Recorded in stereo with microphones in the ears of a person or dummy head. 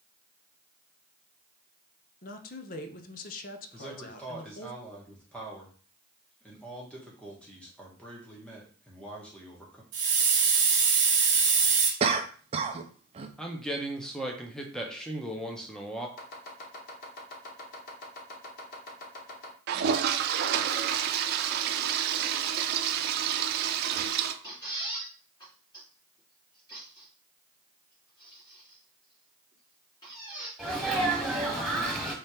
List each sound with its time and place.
2.2 s a woman speaking: 45° left (ahead or behind), 0.8 m
3.7 s a man speaking: 5° left (ahead or behind), 1.4 m
9.9 s a hiss: 25° right (ahead or behind), 1.6 m
12.0 s a cough: 30° right (ahead or behind), 0.6 m
13.4 s a man speaking: 5° left (ahead or behind), 0.7 m
16.2 s chopping: 55° left (ahead or behind), 1.6 m
19.7 s a toilet flushing: 60° right (ahead or behind), 0.6 m
24.4 s a squeak: 25° left (ahead or behind), 2 m
30.6 s a sneeze: centre (ahead or behind), 1.6 m